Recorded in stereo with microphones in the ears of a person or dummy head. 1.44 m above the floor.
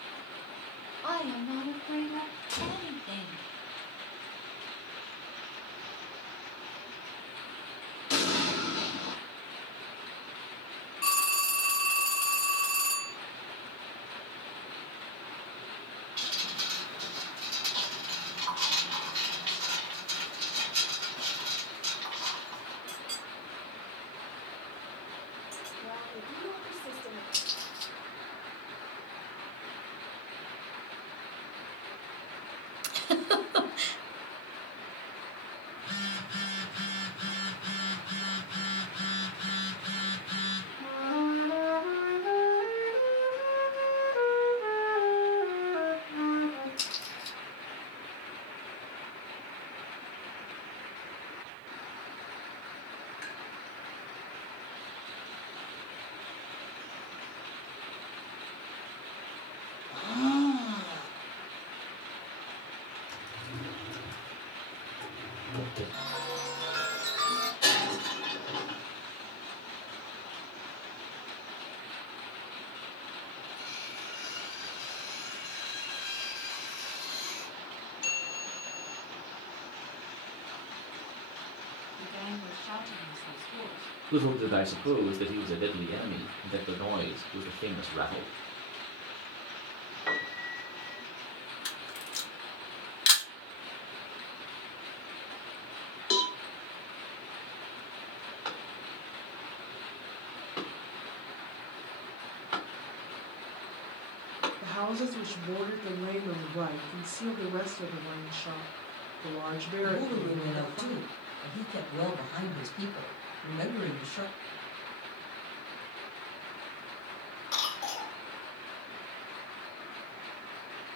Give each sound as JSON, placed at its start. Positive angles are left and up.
{"t": 1.0, "sound": "a woman speaking", "side_deg": 0, "distance_m": 0.6}
{"t": 2.5, "sound": "a gunshot", "side_deg": 55, "distance_m": 0.7}
{"t": 8.1, "sound": "an explosion", "side_deg": 65, "distance_m": 1.2}
{"t": 11.0, "sound": "a phone ringing", "side_deg": 45, "distance_m": 1.1}
{"t": 16.2, "sound": "dripping", "side_deg": -30, "distance_m": 1.2}
{"t": 22.9, "sound": "a clink", "side_deg": -20, "distance_m": 1.7}
{"t": 25.8, "sound": "a woman speaking", "side_deg": 25, "distance_m": 1.0}
{"t": 27.3, "sound": "a crack", "side_deg": 25, "distance_m": 1.0}
{"t": 32.8, "sound": "a giggle", "side_deg": -70, "distance_m": 0.5}
{"t": 35.8, "sound": "a phone buzzing", "side_deg": 30, "distance_m": 1.2}
{"t": 40.8, "sound": "a flute", "side_deg": 75, "distance_m": 1.6}
{"t": 46.8, "sound": "a crack", "side_deg": 65, "distance_m": 1.8}
{"t": 53.2, "sound": "tapping", "side_deg": 55, "distance_m": 1.5}
{"t": 59.9, "sound": "a blender", "side_deg": 25, "distance_m": 0.9}
{"t": 63.1, "sound": "a drawer", "side_deg": 60, "distance_m": 2.0}
{"t": 65.9, "sound": "a chime", "side_deg": -20, "distance_m": 1.0}
{"t": 67.6, "sound": "breaking glass", "side_deg": 30, "distance_m": 1.4}
{"t": 73.5, "sound": "cutlery clinking", "side_deg": 60, "distance_m": 1.4}
{"t": 78.0, "sound": "a bell", "side_deg": 90, "distance_m": 1.2}
{"t": 82.0, "sound": "a woman speaking", "side_deg": 80, "distance_m": 1.9}
{"t": 84.1, "sound": "a man speaking", "side_deg": -60, "distance_m": 0.6}
{"t": 90.1, "sound": "a piano", "side_deg": 5, "distance_m": 1.0}
{"t": 91.7, "sound": "a camera shutter", "side_deg": 65, "distance_m": 1.3}
{"t": 96.1, "sound": "a cowbell", "side_deg": 55, "distance_m": 1.2}
{"t": 98.5, "sound": "a clap", "side_deg": -25, "distance_m": 1.7}
{"t": 104.6, "sound": "a woman speaking", "side_deg": -30, "distance_m": 0.7}
{"t": 109.8, "sound": "a woman speaking", "side_deg": 60, "distance_m": 1.2}
{"t": 117.5, "sound": "a cough", "side_deg": 40, "distance_m": 0.7}